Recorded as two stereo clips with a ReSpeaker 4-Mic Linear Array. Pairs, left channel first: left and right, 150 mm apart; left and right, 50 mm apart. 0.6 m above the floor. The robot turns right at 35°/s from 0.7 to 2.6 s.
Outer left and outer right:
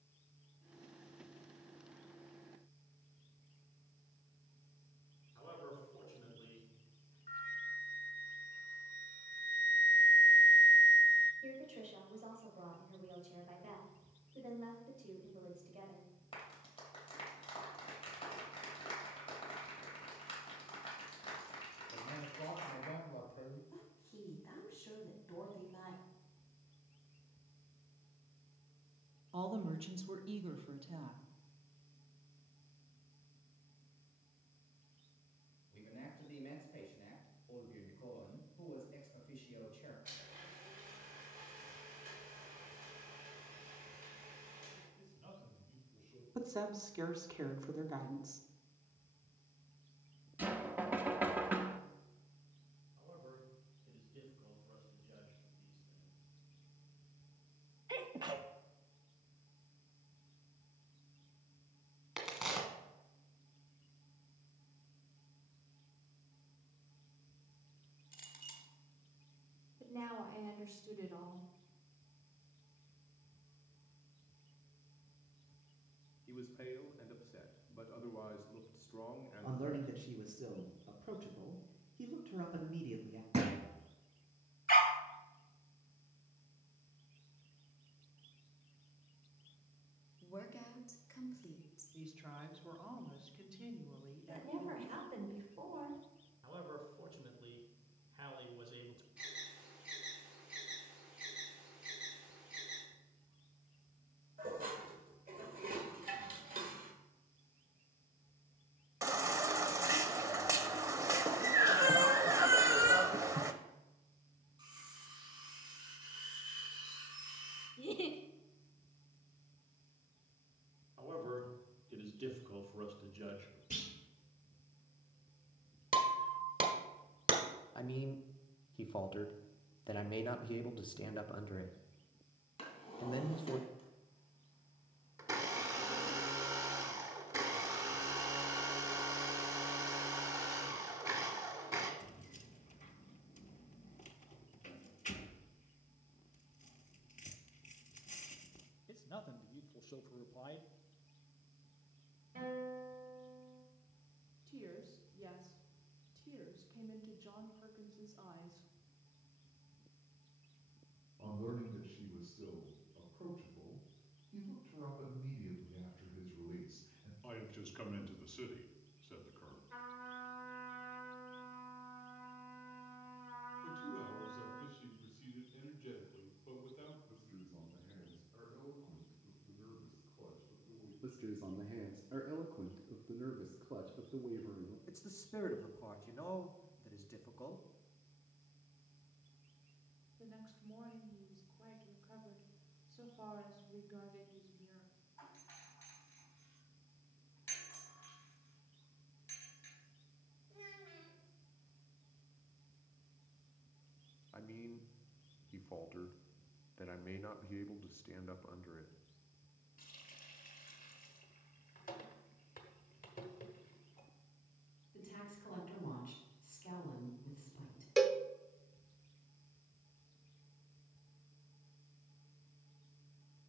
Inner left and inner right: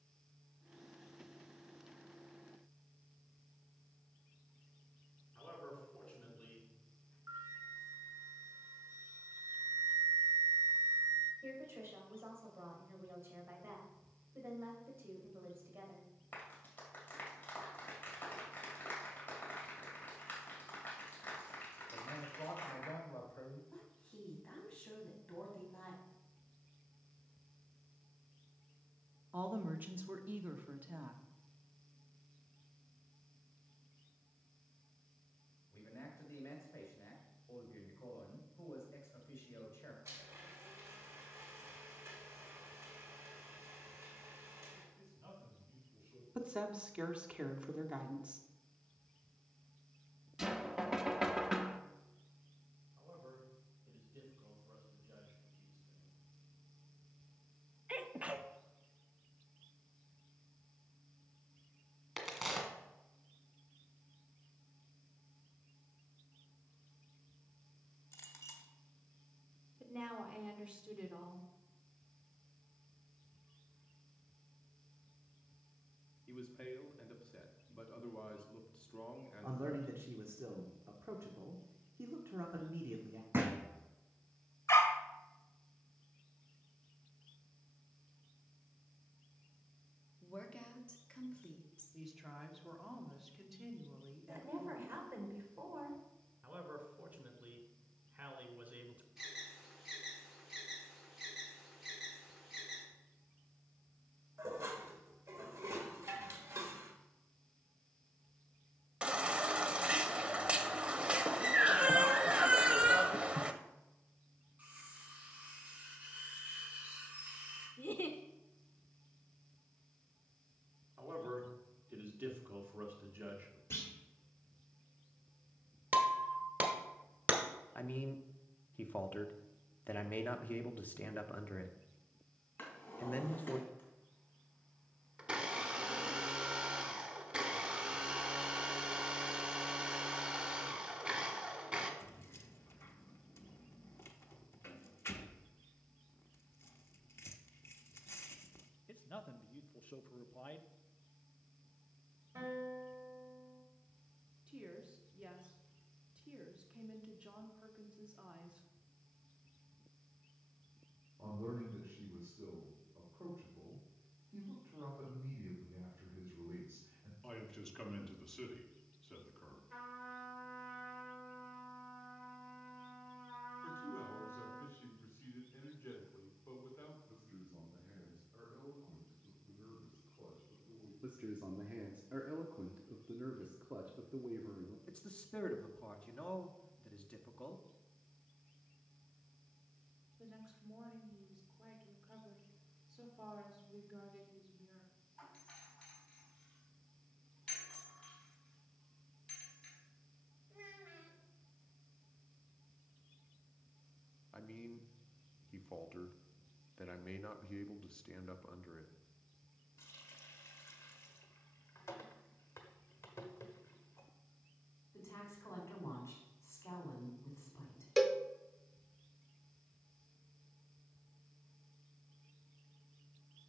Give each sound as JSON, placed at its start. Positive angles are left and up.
{"t": 5.3, "sound": "a man speaking", "side_deg": 20, "distance_m": 5.5}
{"t": 7.3, "sound": "a flute", "side_deg": -70, "distance_m": 0.9}
{"t": 11.4, "sound": "a woman speaking", "side_deg": -55, "distance_m": 3.0}
{"t": 16.3, "sound": "a clap", "side_deg": 35, "distance_m": 3.0}
{"t": 21.9, "sound": "a man speaking", "side_deg": 70, "distance_m": 1.9}
{"t": 23.7, "sound": "a woman speaking", "side_deg": 20, "distance_m": 3.5}
{"t": 29.3, "sound": "a woman speaking", "side_deg": -40, "distance_m": 0.9}
{"t": 35.7, "sound": "a man speaking", "side_deg": 65, "distance_m": 2.0}
{"t": 40.0, "sound": "a blender", "side_deg": -70, "distance_m": 3.5}
{"t": 45.0, "sound": "a man speaking", "side_deg": -60, "distance_m": 5.0}
{"t": 46.4, "sound": "a woman speaking", "side_deg": -25, "distance_m": 1.0}
{"t": 50.4, "sound": "knocking", "side_deg": -10, "distance_m": 0.7}
{"t": 53.0, "sound": "a man speaking", "side_deg": -75, "distance_m": 2.5}
{"t": 57.9, "sound": "a sneeze", "side_deg": -30, "distance_m": 0.7}
{"t": 62.2, "sound": "a crack", "side_deg": -5, "distance_m": 1.7}
{"t": 68.1, "sound": "a clink", "side_deg": 70, "distance_m": 1.1}
{"t": 69.8, "sound": "a woman speaking", "side_deg": -20, "distance_m": 1.6}
{"t": 76.3, "sound": "a man speaking", "side_deg": 15, "distance_m": 1.2}
{"t": 79.4, "sound": "a man speaking", "side_deg": -60, "distance_m": 1.0}
{"t": 83.3, "sound": "a thud", "side_deg": -45, "distance_m": 2.0}
{"t": 84.7, "sound": "a dog barking", "side_deg": 75, "distance_m": 1.1}
{"t": 90.2, "sound": "a woman speaking", "side_deg": 20, "distance_m": 1.2}
{"t": 91.9, "sound": "a woman speaking", "side_deg": -5, "distance_m": 1.4}
{"t": 94.3, "sound": "a woman speaking", "side_deg": -50, "distance_m": 2.0}
{"t": 96.4, "sound": "a man speaking", "side_deg": -35, "distance_m": 1.9}
{"t": 99.2, "sound": "an alarm", "side_deg": -10, "distance_m": 4.5}
{"t": 104.4, "sound": "dishes clattering", "side_deg": -65, "distance_m": 1.5}
{"t": 109.0, "sound": "a baby crying", "side_deg": -20, "distance_m": 0.7}
{"t": 114.6, "sound": "cutlery clinking", "side_deg": -30, "distance_m": 3.5}
{"t": 117.8, "sound": "a giggle", "side_deg": 40, "distance_m": 0.8}
{"t": 121.0, "sound": "a man speaking", "side_deg": -45, "distance_m": 1.6}
{"t": 123.7, "sound": "a clunk", "side_deg": 55, "distance_m": 1.9}
{"t": 125.9, "sound": "breaking glass", "side_deg": -35, "distance_m": 1.3}
{"t": 127.8, "sound": "a man speaking", "side_deg": 30, "distance_m": 0.7}
{"t": 132.6, "sound": "a drawer", "side_deg": 40, "distance_m": 2.5}
{"t": 135.2, "sound": "a blender", "side_deg": -20, "distance_m": 1.4}
{"t": 142.0, "sound": "keys jangling", "side_deg": 55, "distance_m": 0.7}
{"t": 148.9, "sound": "a man speaking", "side_deg": 25, "distance_m": 0.6}
{"t": 152.3, "sound": "a guitar", "side_deg": -70, "distance_m": 3.5}
{"t": 154.5, "sound": "a woman speaking", "side_deg": -25, "distance_m": 1.0}
{"t": 161.2, "sound": "a man speaking", "side_deg": -60, "distance_m": 2.5}
{"t": 167.2, "sound": "a man speaking", "side_deg": 5, "distance_m": 1.4}
{"t": 169.7, "sound": "a trumpet", "side_deg": -5, "distance_m": 2.5}
{"t": 173.6, "sound": "a man speaking", "side_deg": 50, "distance_m": 2.0}
{"t": 177.1, "sound": "a man speaking", "side_deg": -25, "distance_m": 2.5}
{"t": 181.0, "sound": "a man speaking", "side_deg": -30, "distance_m": 0.9}
{"t": 184.9, "sound": "a man speaking", "side_deg": 20, "distance_m": 0.9}
{"t": 190.2, "sound": "a woman speaking", "side_deg": -25, "distance_m": 1.5}
{"t": 195.2, "sound": "a doorbell", "side_deg": 15, "distance_m": 5.5}
{"t": 200.5, "sound": "a child speaking", "side_deg": -40, "distance_m": 2.0}
{"t": 204.3, "sound": "a man speaking", "side_deg": 15, "distance_m": 0.6}
{"t": 209.8, "sound": "a running tap", "side_deg": 65, "distance_m": 1.1}
{"t": 214.9, "sound": "a woman speaking", "side_deg": 65, "distance_m": 3.5}
{"t": 218.0, "sound": "a cowbell", "side_deg": 0, "distance_m": 0.7}